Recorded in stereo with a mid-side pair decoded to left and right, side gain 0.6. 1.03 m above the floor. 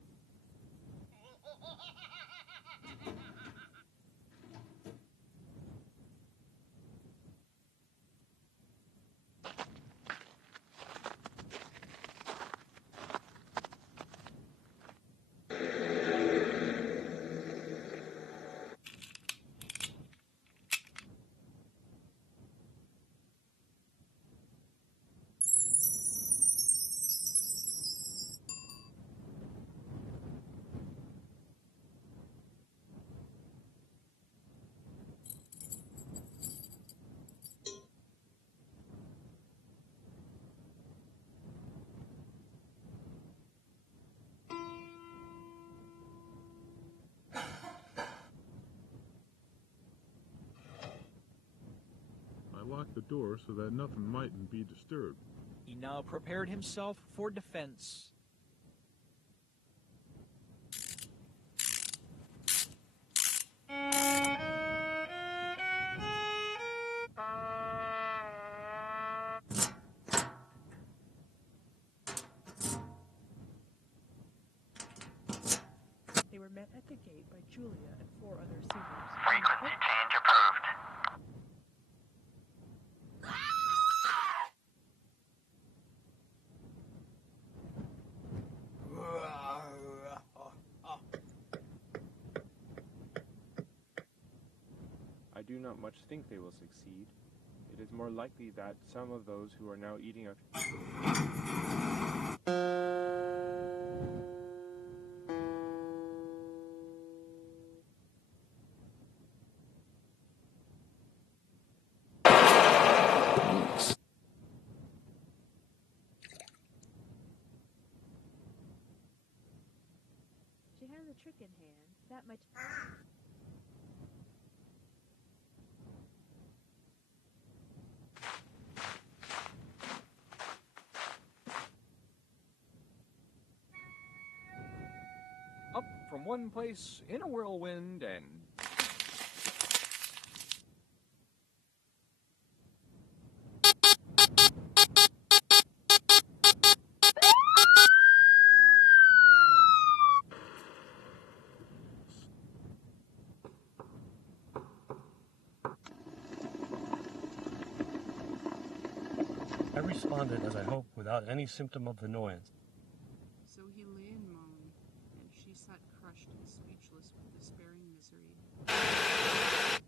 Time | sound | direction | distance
1.1 | laughter | 65° right | ?
2.8 | a drawer | 60° left | ?
9.4 | footsteps | 45° right | ?
15.5 | a whoosh | 45° left | ?
18.9 | a camera shutter | 15° left | ?
25.4 | a chime | 20° right | ?
28.5 | a bicycle bell | 55° left | ?
35.2 | keys jangling | 60° left | ?
37.7 | a cowbell | 25° left | ?
44.5 | a piano | 60° left | ?
47.3 | a cough | 30° right | ?
50.5 | a drawer | 55° left | ?
52.5 | a man speaking | 65° left | ?
55.7 | a man speaking | 5° right | ?
60.7 | a rattle | 45° left | ?
63.7 | a violin | 5° right | ?
67.2 | a trumpet | 15° left | ?
69.5 | a cupboard door | 15° right | ?
76.3 | a woman speaking | 15° left | ?
78.7 | a man speaking | 5° right | ?
83.2 | a scream | 45° right | ?
88.8 | laughter | 15° left | ?
91.1 | hammering | 50° right | ?
95.3 | a man speaking | 35° right | ?
100.5 | a sliding door | 20° left | ?
102.5 | a guitar | 35° right | ?
105.3 | a guitar | 70° left | ?
112.2 | a drill | 45° left | ?
116.2 | a splash | 65° left | ?
120.8 | a woman speaking | 15° left | ?
122.5 | a bird | 60° left | ?
128.2 | footsteps | 60° left | ?
133.7 | a flute | 60° right | ?
135.7 | a man speaking | 30° left | ?
138.6 | crumpling | 55° right | ?
143.6 | an alarm | 60° left | ?
147.2 | a siren | 70° left | ?
150.3 | a drill | 65° left | ?
153.4 | knocking | 60° right | ?
155.9 | boiling | straight ahead | ?
159.8 | a man speaking | 45° right | ?
163.5 | a woman speaking | 70° right | ?
168.7 | boiling | 30° left | ?